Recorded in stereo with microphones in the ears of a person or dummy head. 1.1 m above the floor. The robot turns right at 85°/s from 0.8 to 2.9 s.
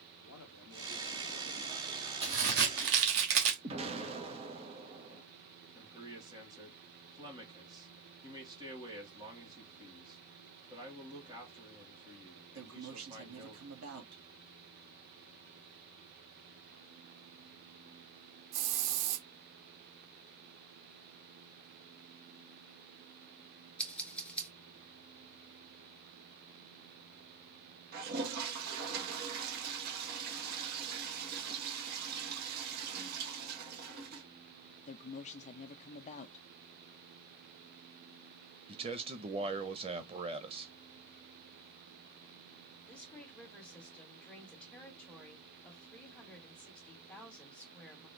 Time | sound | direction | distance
0.2 | a man speaking | 85° left | 2 m
2.2 | a crack | 145° right | 1.5 m
3.6 | an explosion | 30° right (ahead or behind) | 1.2 m
5.8 | a man speaking | 20° right (ahead or behind) | 2.0 m
12.6 | a man speaking | 85° right | 1.8 m
18.5 | a hiss | 80° right | 2.0 m
23.8 | scissors | 5° left (ahead or behind) | 1.5 m
27.9 | a toilet flushing | 50° right (ahead or behind) | 1.5 m
34.9 | a man speaking | 35° left (ahead or behind) | 0.6 m
38.7 | a man speaking | 25° right (ahead or behind) | 0.8 m
42.9 | a woman speaking | 5° left (ahead or behind) | 2.5 m